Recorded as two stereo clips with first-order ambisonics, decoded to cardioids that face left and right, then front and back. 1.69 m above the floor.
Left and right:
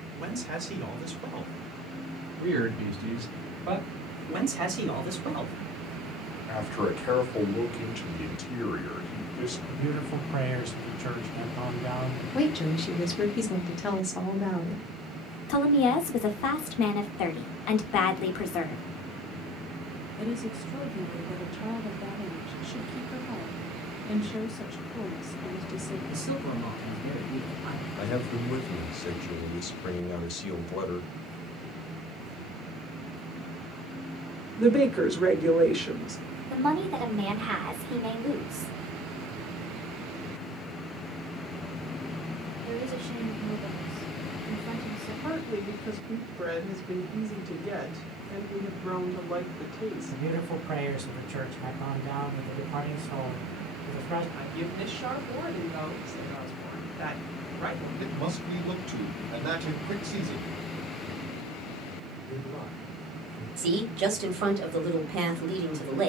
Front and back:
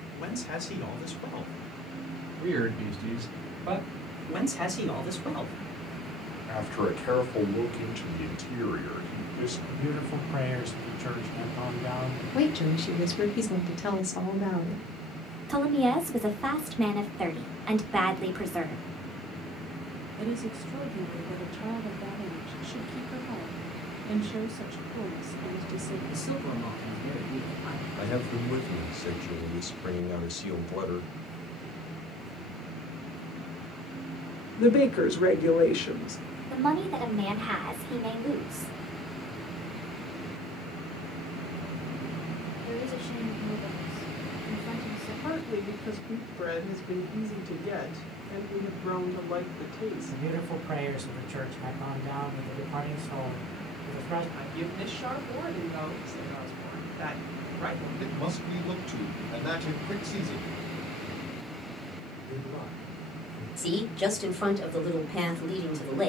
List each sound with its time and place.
0.1 s a man speaking: 30° right, 1.1 m
2.4 s a man speaking: 135° right, 1.1 m
4.3 s a man speaking: 85° right, 1.6 m
6.5 s a man speaking: 45° left, 0.8 m
9.7 s a man speaking: 80° right, 0.8 m
12.3 s a woman speaking: 30° left, 0.7 m
15.5 s a woman speaking: 100° left, 0.5 m
20.2 s a woman speaking: 150° left, 0.5 m
26.1 s a man speaking: 65° right, 1.8 m
28.0 s a man speaking: 45° left, 0.6 m
34.6 s a woman speaking: 10° right, 0.7 m
36.5 s a woman speaking: 120° right, 0.9 m
42.6 s a woman speaking: 50° right, 0.5 m
45.2 s a woman speaking: 15° right, 1.4 m
50.1 s a man speaking: 130° right, 1.2 m
54.4 s a woman speaking: 130° right, 1.2 m
58.0 s a man speaking: 90° right, 0.8 m
62.3 s a man speaking: 10° left, 0.9 m
63.6 s a woman speaking: 90° right, 1.2 m